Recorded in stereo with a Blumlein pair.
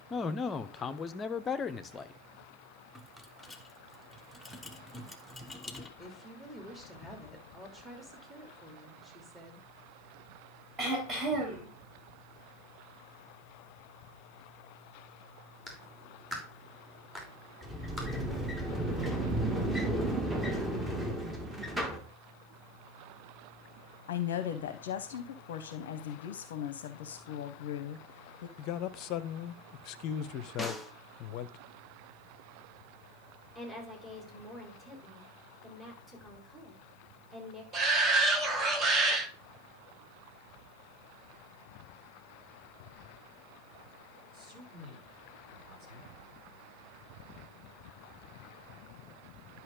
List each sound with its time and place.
0.1 s a man speaking: 20° left, 0.8 m
3.0 s a rattle: 5° left, 1.1 m
6.0 s a woman speaking: 10° right, 3 m
10.8 s throat clearing: 25° right, 3.5 m
15.7 s a clap: 10° right, 3 m
17.6 s a sliding door: 5° right, 1.6 m
24.1 s a woman speaking: 55° left, 0.8 m
28.6 s a man speaking: 40° left, 0.7 m
30.6 s a snare drum: straight ahead, 1.1 m
33.5 s a woman speaking: 10° right, 4.5 m
37.7 s a shout: 25° right, 2.0 m
44.3 s a man speaking: 35° right, 7.5 m